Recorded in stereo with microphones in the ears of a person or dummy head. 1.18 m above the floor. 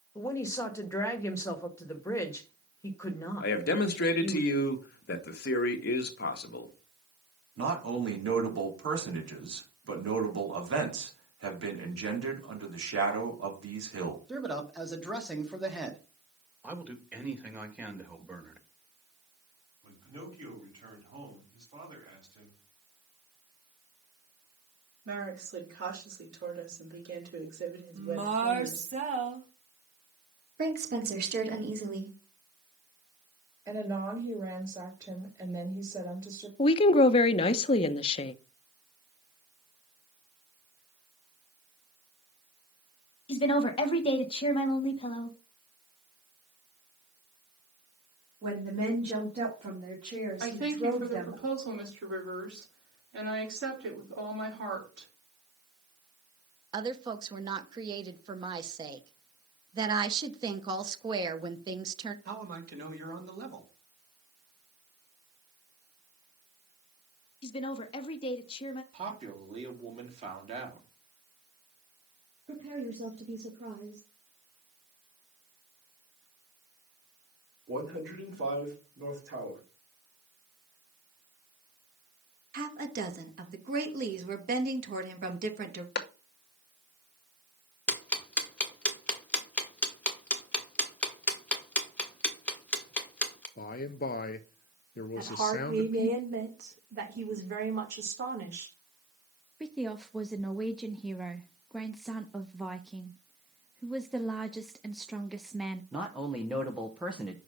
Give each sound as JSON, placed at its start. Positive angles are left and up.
{"t": 0.1, "sound": "a woman speaking", "side_deg": 15, "distance_m": 1.4}
{"t": 3.4, "sound": "a man speaking", "side_deg": 60, "distance_m": 1.1}
{"t": 7.6, "sound": "a man speaking", "side_deg": -80, "distance_m": 3.0}
{"t": 14.3, "sound": "a man speaking", "side_deg": -5, "distance_m": 1.4}
{"t": 16.6, "sound": "a man speaking", "side_deg": -5, "distance_m": 1.4}
{"t": 19.8, "sound": "a man speaking", "side_deg": -35, "distance_m": 4.0}
{"t": 25.1, "sound": "a woman speaking", "side_deg": -70, "distance_m": 3.0}
{"t": 27.9, "sound": "a woman speaking", "side_deg": -40, "distance_m": 1.6}
{"t": 30.6, "sound": "a woman speaking", "side_deg": -55, "distance_m": 2.5}
{"t": 33.7, "sound": "a woman speaking", "side_deg": -15, "distance_m": 3.0}
{"t": 36.6, "sound": "a woman speaking", "side_deg": 35, "distance_m": 0.6}
{"t": 43.3, "sound": "a woman speaking", "side_deg": 30, "distance_m": 0.9}
{"t": 48.4, "sound": "a woman speaking", "side_deg": -40, "distance_m": 2.5}
{"t": 50.4, "sound": "a woman speaking", "side_deg": -80, "distance_m": 4.0}
{"t": 56.7, "sound": "a woman speaking", "side_deg": -20, "distance_m": 0.9}
{"t": 62.2, "sound": "a man speaking", "side_deg": -60, "distance_m": 2.5}
{"t": 67.4, "sound": "a woman speaking", "side_deg": 35, "distance_m": 0.7}
{"t": 68.9, "sound": "a man speaking", "side_deg": -35, "distance_m": 2.5}
{"t": 72.5, "sound": "a woman speaking", "side_deg": -40, "distance_m": 1.8}
{"t": 77.7, "sound": "a man speaking", "side_deg": -70, "distance_m": 3.5}
{"t": 82.5, "sound": "a woman speaking", "side_deg": -50, "distance_m": 1.9}
{"t": 86.0, "sound": "a clap", "side_deg": 50, "distance_m": 0.8}
{"t": 87.9, "sound": "ticking", "side_deg": 10, "distance_m": 1.0}
{"t": 93.6, "sound": "a man speaking", "side_deg": 45, "distance_m": 0.5}
{"t": 95.2, "sound": "a woman speaking", "side_deg": -60, "distance_m": 1.6}
{"t": 99.6, "sound": "a woman speaking", "side_deg": 0, "distance_m": 0.6}
{"t": 105.9, "sound": "a man speaking", "side_deg": -5, "distance_m": 0.8}